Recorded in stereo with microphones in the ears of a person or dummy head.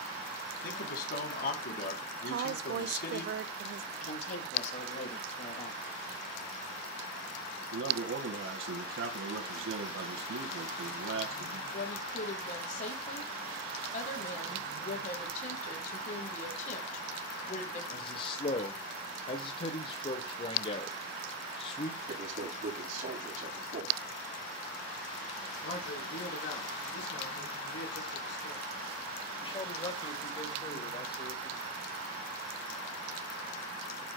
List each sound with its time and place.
0.6 s a man speaking: 55° left (ahead or behind), 3.5 m
2.2 s a woman speaking: 65° right (ahead or behind), 0.8 m
3.9 s a woman speaking: 45° left (ahead or behind), 6 m
7.7 s a man speaking: 85° right, 2.0 m
11.7 s a woman speaking: 45° left (ahead or behind), 2 m
17.9 s a man speaking: 30° left (ahead or behind), 1.1 m
22.1 s a man speaking: 50° right (ahead or behind), 8 m
25.6 s a man speaking: 75° left (ahead or behind), 4.5 m
29.4 s a man speaking: 30° left (ahead or behind), 1.5 m